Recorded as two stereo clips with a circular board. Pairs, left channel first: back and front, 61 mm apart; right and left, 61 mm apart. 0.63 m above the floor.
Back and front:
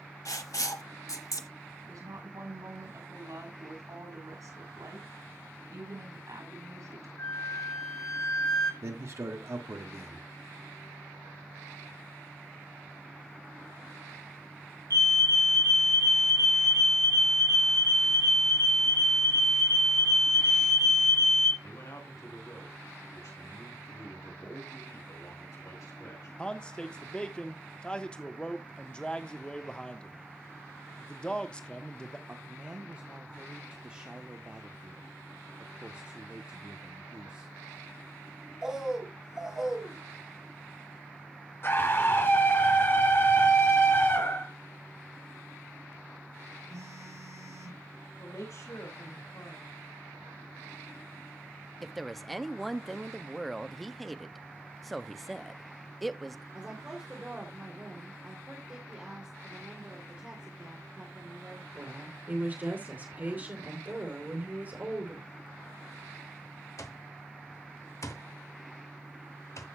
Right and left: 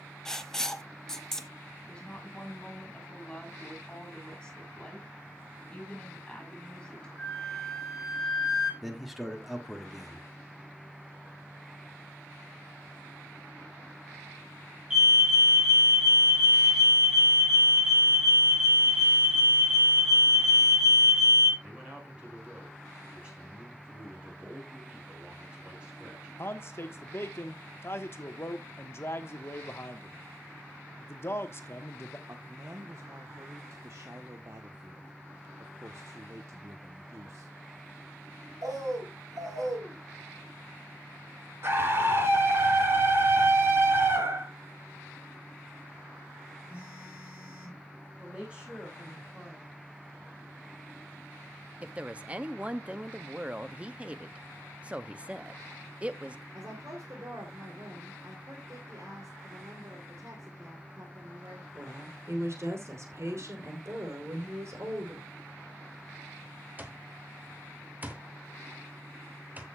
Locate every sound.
0.2 s writing: 170° right, 1.0 m
1.9 s a woman speaking: 15° right, 6 m
7.2 s a flute: straight behind, 3 m
8.8 s a man speaking: 5° left, 1.8 m
14.9 s a fire alarm: 165° left, 4 m
21.6 s a man speaking: 165° left, 5 m
26.4 s a man speaking: 110° right, 1.2 m
32.3 s a man speaking: 70° left, 1.1 m
38.6 s a bird: 80° left, 3 m
41.6 s a scream: 135° left, 2.5 m
46.7 s a phone buzzing: 25° left, 6 m
48.2 s a woman speaking: 165° left, 6 m
51.8 s a woman speaking: 95° left, 0.6 m
56.5 s a woman speaking: 70° left, 3 m
61.7 s a woman speaking: 60° left, 2.5 m
66.8 s an alarm clock: 150° left, 1.0 m